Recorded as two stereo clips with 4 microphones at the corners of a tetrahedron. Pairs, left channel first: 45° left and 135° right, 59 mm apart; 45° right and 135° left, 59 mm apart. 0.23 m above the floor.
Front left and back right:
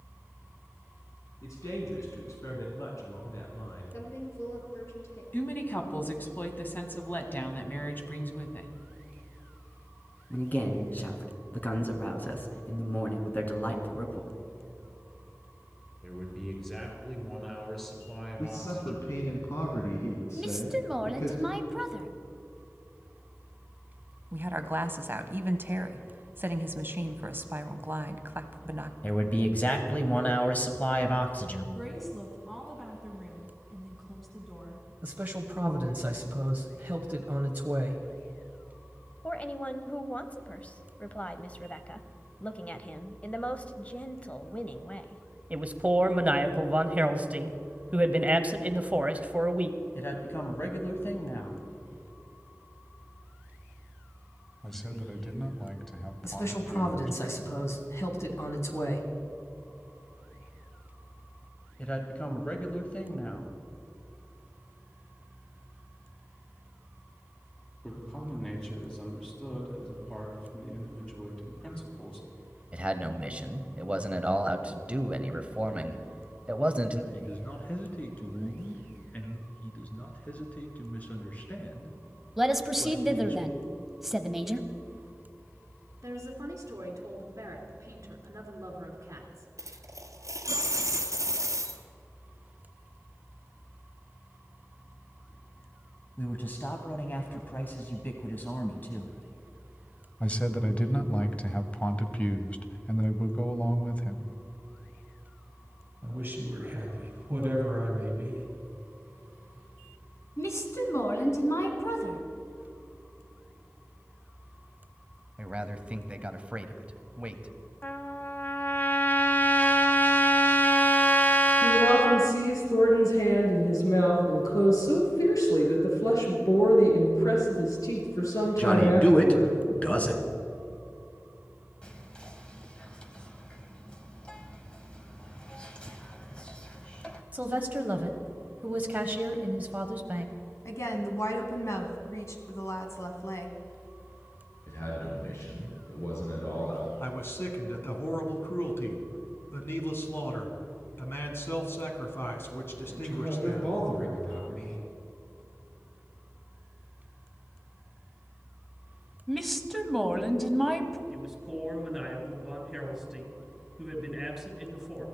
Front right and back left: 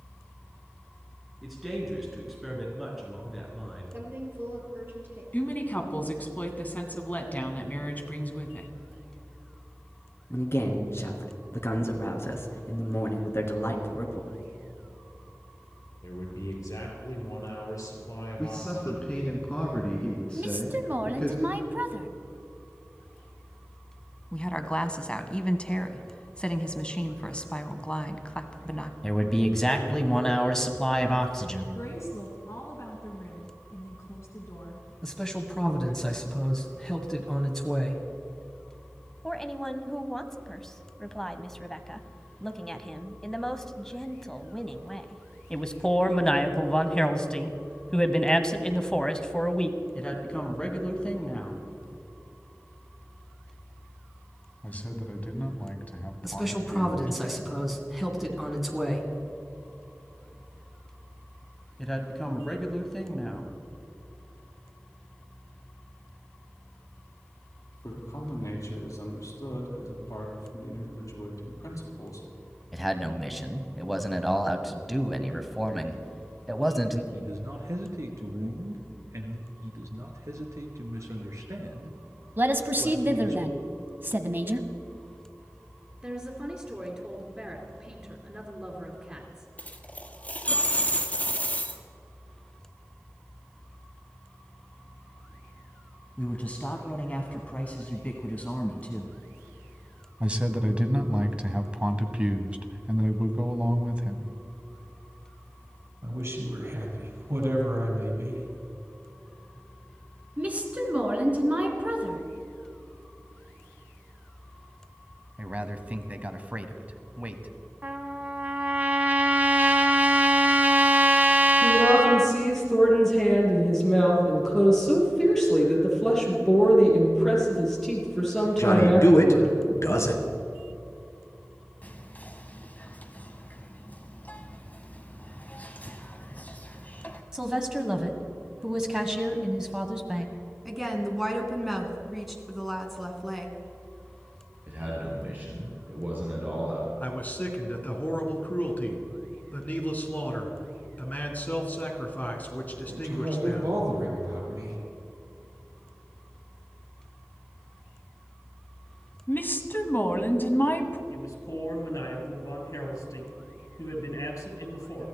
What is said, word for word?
It's dangerous to experiment much along that line. Something full of virgin tape. Too many couples exploit the sense of letdown that marriage brings with it. And again, Shepard, the guns arouse us in the morning with their delightful report. There would be exactly one hour's supply of... We suffer pain and poverty, he would say. Mister Morland's my brother. We had our glasses out, even Terry, setting his machine for a spiral glide, clapped with binoculars. There would be exactly one hour's supply of oxygen. Grace looked all about the room and then closed the door. A special providence, I suppose, helped it on its way. Or anyone who wants a purse, replied Miss Rebecca, looking at him in the most gentle, winning way. It was poor, maniacal von Herlstein, who had been absent in the forest for a week. It had become a regular thing now. I said that I did not like to help. A special providence, I suppose, helped it on its way. It had become a regular thing now. But common nature is understood as apart from the individuality principles. It had no mission. It wasn't at all out to do any reforming. It wasn't. He does not hesitate to wound, and he does not hesitate to misunderstand. Let us proceed thither then, said the Major. There is a funny story told of Barrett, the painter, another lover of cats. We were to stop running after Price's ubiquitous army, too. I said that I did not like to have Pont abused, and that I would go along with him. I wish you were happy, whatever I may be. Mister Morland and my brother. I rather think they got afraid of it. Wait. You would often see his Thornton's hand in his mouth and close so fiercely that the flesh bore the impress of his teeth for some time. Johnny, do it. Does it? Sylvester Lovett, who was cashier in his father's bank. Again, the wide-open mouth reached for the lad's left leg. It had no mission. It wasn't at all out. I was sickened at the horrible cruelty, the needless slaughter, the mad self-sacrifice which distinguished them. All the about me. Mister Morland and my... It was poor, maniacal von Herlstein, who had been absent in the fort.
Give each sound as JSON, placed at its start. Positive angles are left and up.
{"t": 1.4, "sound": "a man speaking", "azimuth_deg": 40, "distance_m": 3.0}
{"t": 3.9, "sound": "a woman speaking", "azimuth_deg": 80, "distance_m": 4.5}
{"t": 5.3, "sound": "a woman speaking", "azimuth_deg": 0, "distance_m": 2.0}
{"t": 10.3, "sound": "a man speaking", "azimuth_deg": -10, "distance_m": 2.5}
{"t": 16.0, "sound": "a man speaking", "azimuth_deg": -40, "distance_m": 4.0}
{"t": 18.4, "sound": "a man speaking", "azimuth_deg": 20, "distance_m": 2.0}
{"t": 20.4, "sound": "a woman speaking", "azimuth_deg": 145, "distance_m": 1.1}
{"t": 24.3, "sound": "a woman speaking", "azimuth_deg": -110, "distance_m": 1.2}
{"t": 29.0, "sound": "a man speaking", "azimuth_deg": 20, "distance_m": 1.7}
{"t": 31.7, "sound": "a woman speaking", "azimuth_deg": -45, "distance_m": 2.5}
{"t": 35.0, "sound": "a man speaking", "azimuth_deg": -125, "distance_m": 1.3}
{"t": 39.2, "sound": "a woman speaking", "azimuth_deg": 20, "distance_m": 1.0}
{"t": 45.5, "sound": "a man speaking", "azimuth_deg": -105, "distance_m": 1.0}
{"t": 50.0, "sound": "a woman speaking", "azimuth_deg": 15, "distance_m": 2.0}
{"t": 54.6, "sound": "a man speaking", "azimuth_deg": -35, "distance_m": 1.7}
{"t": 56.2, "sound": "a man speaking", "azimuth_deg": 45, "distance_m": 2.5}
{"t": 61.8, "sound": "a woman speaking", "azimuth_deg": 25, "distance_m": 1.7}
{"t": 67.8, "sound": "a man speaking", "azimuth_deg": -25, "distance_m": 5.5}
{"t": 72.7, "sound": "a man speaking", "azimuth_deg": -135, "distance_m": 1.1}
{"t": 77.1, "sound": "a man speaking", "azimuth_deg": 105, "distance_m": 2.5}
{"t": 82.4, "sound": "a woman speaking", "azimuth_deg": 140, "distance_m": 1.1}
{"t": 86.0, "sound": "a woman speaking", "azimuth_deg": -165, "distance_m": 2.5}
{"t": 89.6, "sound": "a dropped coin", "azimuth_deg": -115, "distance_m": 1.4}
{"t": 96.2, "sound": "a man speaking", "azimuth_deg": 5, "distance_m": 1.3}
{"t": 100.2, "sound": "a man speaking", "azimuth_deg": 80, "distance_m": 1.2}
{"t": 106.0, "sound": "a man speaking", "azimuth_deg": 170, "distance_m": 6.0}
{"t": 110.4, "sound": "a woman speaking", "azimuth_deg": 70, "distance_m": 2.5}
{"t": 115.4, "sound": "a man speaking", "azimuth_deg": 175, "distance_m": 1.1}
{"t": 117.8, "sound": "a trumpet", "azimuth_deg": 85, "distance_m": 1.1}
{"t": 121.6, "sound": "a woman speaking", "azimuth_deg": 35, "distance_m": 4.0}
{"t": 128.6, "sound": "a man speaking", "azimuth_deg": -20, "distance_m": 2.5}
{"t": 131.8, "sound": "whispering", "azimuth_deg": -15, "distance_m": 1.1}
{"t": 137.3, "sound": "a woman speaking", "azimuth_deg": -160, "distance_m": 1.4}
{"t": 140.7, "sound": "a woman speaking", "azimuth_deg": 40, "distance_m": 2.5}
{"t": 144.7, "sound": "a man speaking", "azimuth_deg": 75, "distance_m": 3.5}
{"t": 147.0, "sound": "a man speaking", "azimuth_deg": 10, "distance_m": 3.0}
{"t": 152.9, "sound": "a man speaking", "azimuth_deg": 120, "distance_m": 5.5}
{"t": 159.3, "sound": "a woman speaking", "azimuth_deg": -45, "distance_m": 1.4}
{"t": 161.1, "sound": "a man speaking", "azimuth_deg": -50, "distance_m": 4.0}